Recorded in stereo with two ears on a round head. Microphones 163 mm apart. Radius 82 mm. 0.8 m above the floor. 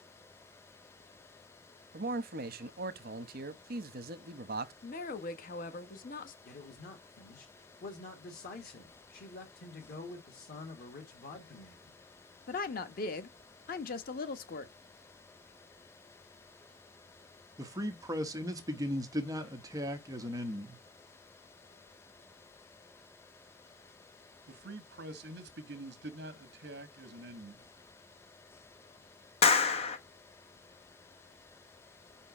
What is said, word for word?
For more information or to volunteer, please visit LibriVox. Merriwig, however, was not... Yet it was not finished, was not decisive. She left him to go with the son of a rich vodka man. But I'm not big. I'm just a little squirt. The Free Press in its beginnings did not attack as an enemy. The Free Press in its beginnings did not attack as an enemy.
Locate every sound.
1.9 s a man speaking: 50° right (ahead or behind), 0.7 m
4.8 s a woman speaking: 50° left (ahead or behind), 0.9 m
6.5 s a man speaking: 55° left (ahead or behind), 1.6 m
12.5 s a woman speaking: 50° left (ahead or behind), 0.8 m
17.6 s a man speaking: 20° right (ahead or behind), 1.0 m
24.5 s a man speaking: 65° right (ahead or behind), 1.4 m
29.4 s a clap: 35° left (ahead or behind), 1.0 m